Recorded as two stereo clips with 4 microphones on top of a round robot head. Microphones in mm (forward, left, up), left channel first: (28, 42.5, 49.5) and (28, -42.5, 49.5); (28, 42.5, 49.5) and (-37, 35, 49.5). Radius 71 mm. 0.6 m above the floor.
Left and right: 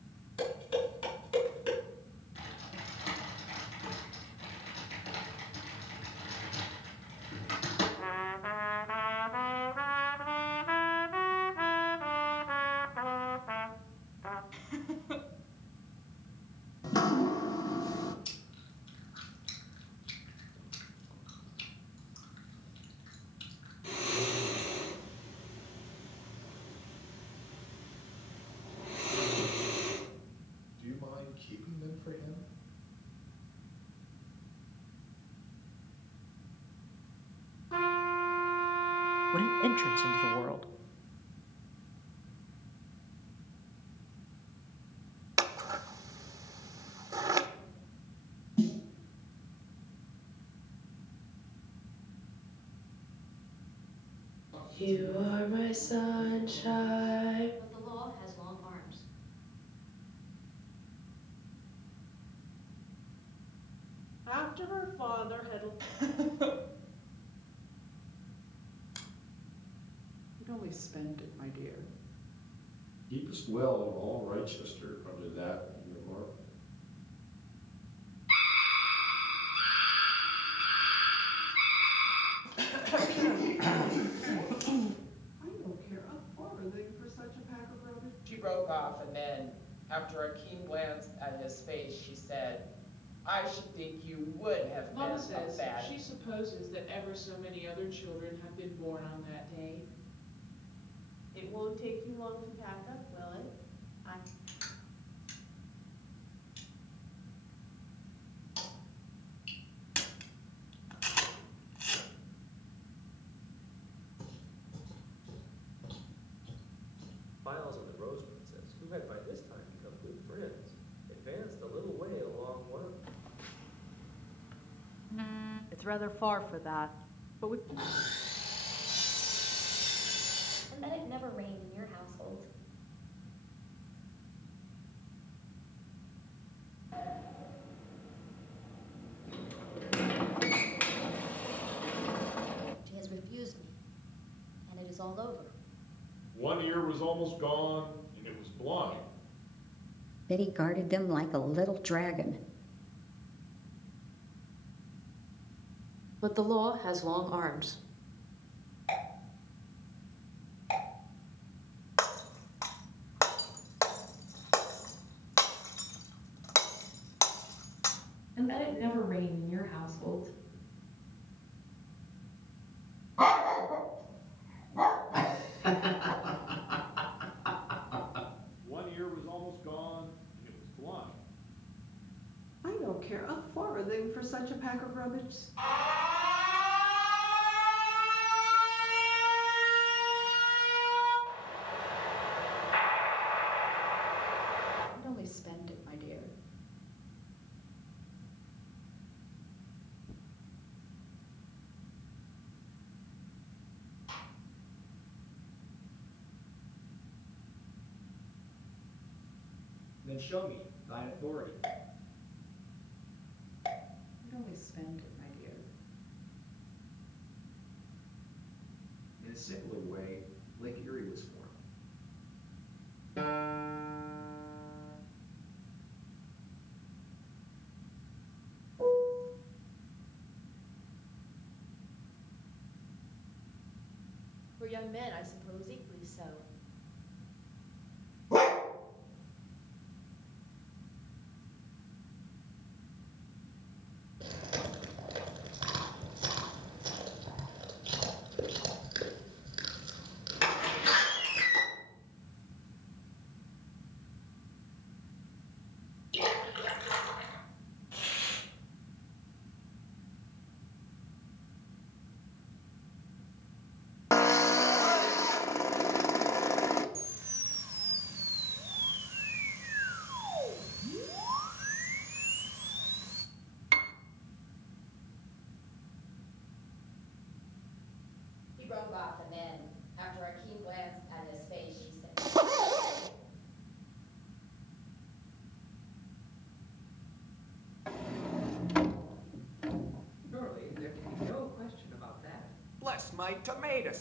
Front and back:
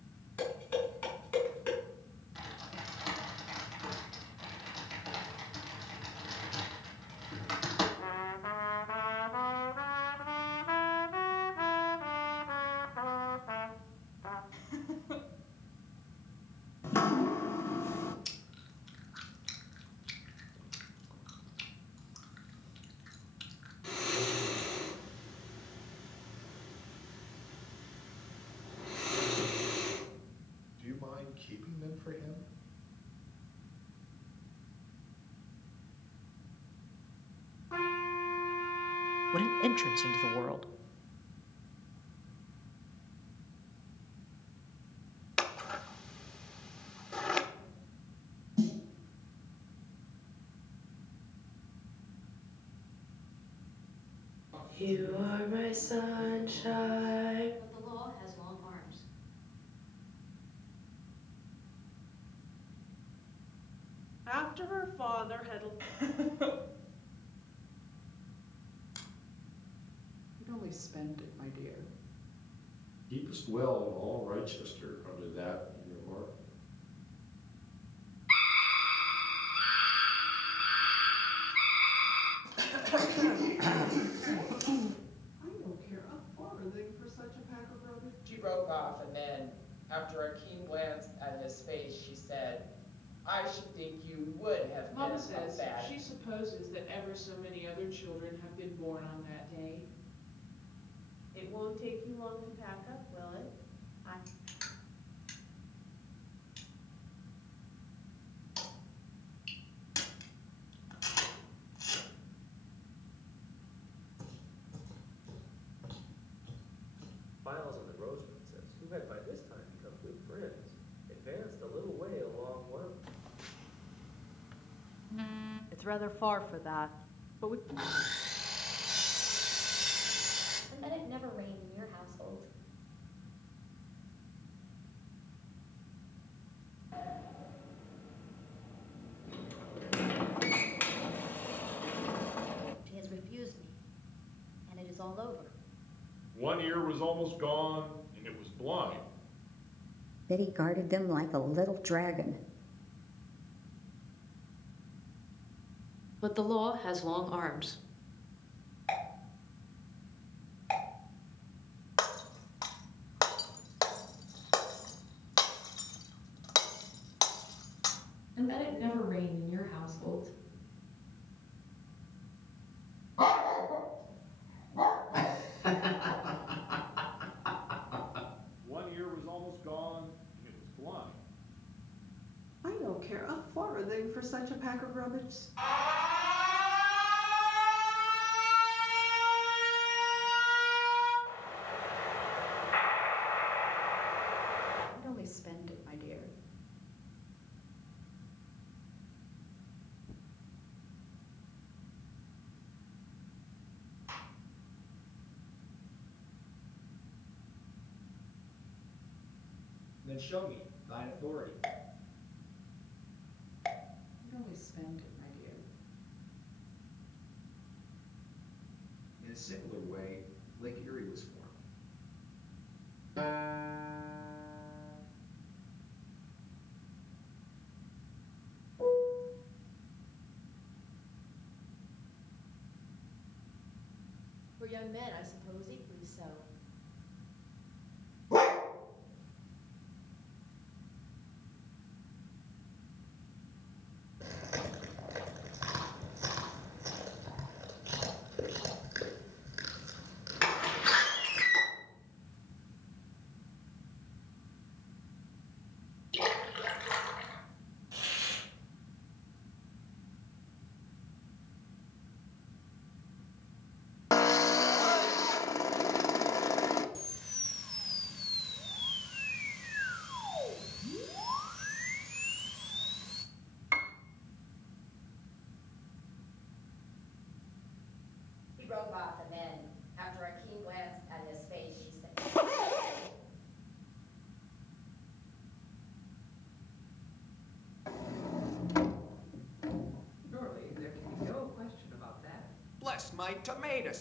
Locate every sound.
0.4 s dishes clattering: 70° left, 5 m
2.4 s typing on a keyboard: 95° left, 4.5 m
8.0 s a trumpet: 20° left, 0.8 m
14.5 s laughter: 5° left, 1.9 m
16.8 s dripping: 50° left, 1.2 m
18.2 s chewing: 95° left, 2.5 m
23.8 s snoring: 85° left, 5.5 m
30.8 s a man speaking: 115° left, 3 m
37.7 s a trumpet: 60° left, 4.5 m
39.3 s a man speaking: 120° left, 0.6 m
45.4 s scissors: 70° right, 0.9 m
48.6 s a snare drum: 155° left, 3.5 m
54.5 s singing: 135° left, 3 m
57.6 s a woman speaking: 45° left, 5.5 m
64.3 s a woman speaking: 90° left, 2 m
65.8 s laughter: 120° right, 2.0 m
69.0 s a finger snap: 40° left, 3.5 m
70.4 s a woman speaking: 150° right, 1.9 m
73.1 s a man speaking: 80° left, 4.5 m
78.3 s a scream: 80° left, 6.5 m
82.5 s throat clearing: 155° left, 1.5 m
85.4 s a woman speaking: 40° left, 5.5 m
88.3 s a woman speaking: 40° left, 4 m
94.9 s a woman speaking: 50° left, 5.5 m
101.3 s a woman speaking: 55° left, 3.5 m
104.3 s crushing: 85° left, 6 m
110.0 s a camera shutter: 20° left, 2.5 m
114.2 s footsteps: 150° left, 2.5 m; by 117.2 s 125° left, 4 m
117.5 s a man speaking: 135° right, 2.5 m
123.0 s a phone buzzing: 120° left, 1.2 m
125.7 s a woman speaking: 40° left, 0.8 m
127.7 s sawing: 105° left, 2 m
130.7 s a woman speaking: 155° right, 2.5 m
136.9 s a sliding door: 35° left, 0.8 m
142.9 s a woman speaking: 115° right, 1.5 m
146.3 s a man speaking: 120° left, 2.5 m
150.3 s a woman speaking: 170° left, 0.9 m
156.2 s a woman speaking: 80° right, 1.0 m
158.9 s a pop: 75° left, 3.5 m
162.0 s breaking glass: 30° left, 0.9 m
168.4 s a woman speaking: 30° left, 5.5 m
173.2 s a dog barking: 10° left, 1.8 m
175.1 s laughter: 45° left, 7 m
178.6 s a man speaking: 150° left, 1.3 m
182.6 s a woman speaking: 155° left, 1.6 m
185.6 s an alarm: 90° left, 5.5 m
191.3 s an explosion: 55° left, 3 m
195.0 s a woman speaking: 55° left, 2.5 m
200.1 s tearing paper: 40° left, 0.6 m
204.1 s a gunshot: 135° left, 3 m
210.0 s a man speaking: 35° left, 6.5 m
211.6 s a pop: 90° left, 1.8 m
214.2 s a woman speaking: 30° left, 5 m
219.2 s a man speaking: 35° left, 7 m
223.2 s a guitar: 165° left, 3.5 m
228.8 s a piano: 40° right, 1.0 m
234.6 s a woman speaking: straight behind, 2 m
238.3 s a dog barking: 40° left, 3.5 m
244.2 s chewing: 125° right, 2.5 m
250.4 s a door slam: 75° left, 5.5 m
256.1 s a splash: 80° left, 3 m
257.9 s a hiss: 160° left, 3 m
264.1 s a drill: 35° left, 0.8 m
266.9 s a camera shutter: 70° right, 1.3 m
273.7 s a piano: 110° right, 0.7 m
278.6 s a woman speaking: 135° left, 3.5 m
282.2 s a zipper: 50° right, 0.6 m
287.9 s a sliding door: 10° left, 1.0 m
290.3 s a man speaking: 55° left, 7 m
292.8 s a man speaking: 85° right, 1.3 m